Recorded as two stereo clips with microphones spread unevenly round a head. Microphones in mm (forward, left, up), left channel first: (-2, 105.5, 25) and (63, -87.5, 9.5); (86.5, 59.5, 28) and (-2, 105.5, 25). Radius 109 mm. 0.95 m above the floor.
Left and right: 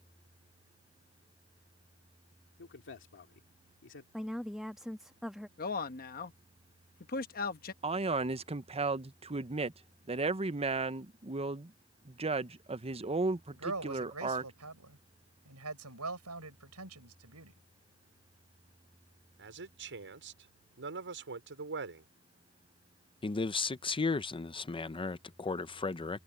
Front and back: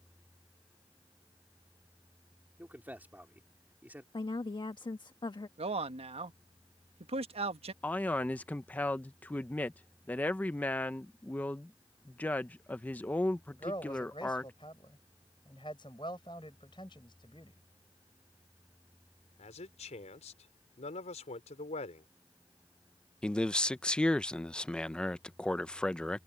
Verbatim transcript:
You'll confess, Bobby. He said... By now the absence of her... Go on now. He pushed Alf... Ion is compelled to admit that every man will judge of his own particular art... The girl was a graceful paddler, and had some well-founded pretensions to beauty. As it chanced, none of us went to the wedding. He lived six years in this manner at the court of Frederick,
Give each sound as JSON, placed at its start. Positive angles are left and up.
{"t": 2.6, "sound": "a man speaking", "azimuth_deg": 80}
{"t": 4.1, "sound": "a woman speaking", "azimuth_deg": 15}
{"t": 5.6, "sound": "a man speaking", "azimuth_deg": 160}
{"t": 7.8, "sound": "a man speaking", "azimuth_deg": -90}
{"t": 13.5, "sound": "a man speaking", "azimuth_deg": -95}
{"t": 19.4, "sound": "a man speaking", "azimuth_deg": -45}
{"t": 23.2, "sound": "a man speaking", "azimuth_deg": 50}